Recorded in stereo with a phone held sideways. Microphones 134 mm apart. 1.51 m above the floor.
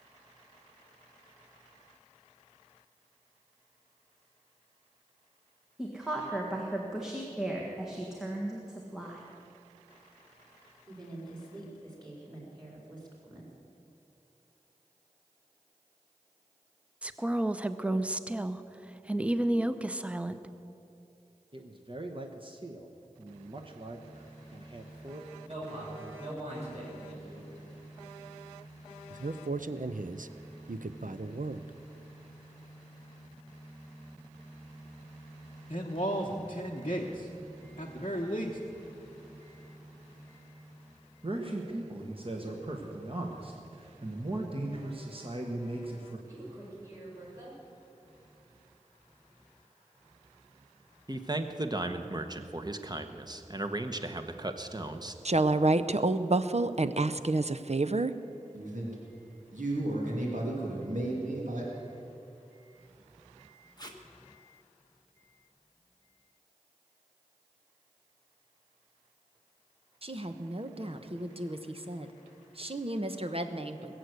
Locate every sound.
5.8 s a woman speaking: 5° right (ahead or behind), 1.7 m
10.9 s a woman speaking: 30° right (ahead or behind), 4.5 m
17.0 s a woman speaking: 10° right (ahead or behind), 0.6 m
21.5 s a man speaking: 40° right (ahead or behind), 0.9 m
25.5 s a man speaking: 50° right (ahead or behind), 6.5 m
29.1 s a man speaking: 80° right, 0.6 m
35.7 s a man speaking: 40° left (ahead or behind), 1.1 m
41.2 s a man speaking: 45° right (ahead or behind), 1.3 m
46.3 s a woman speaking: 20° right (ahead or behind), 6.5 m
51.1 s a man speaking: 30° right (ahead or behind), 0.9 m
55.2 s a woman speaking: 55° right (ahead or behind), 0.6 m
58.5 s a man speaking: 70° right (ahead or behind), 2.5 m
63.8 s tape being pulled: 30° left (ahead or behind), 1.2 m
70.0 s a woman speaking: 45° right (ahead or behind), 1.0 m